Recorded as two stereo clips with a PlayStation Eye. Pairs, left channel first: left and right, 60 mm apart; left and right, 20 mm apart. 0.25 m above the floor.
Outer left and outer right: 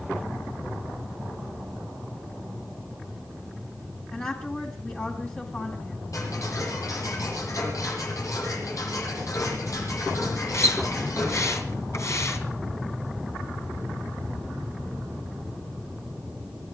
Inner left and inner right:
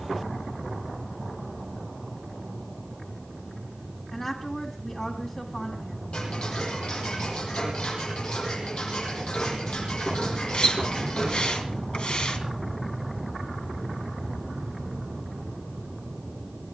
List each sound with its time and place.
4.1 s a woman speaking: 25° left (ahead or behind), 1.6 m
6.1 s ticking: 65° left (ahead or behind), 8.5 m
10.5 s a splash: 55° left (ahead or behind), 2.5 m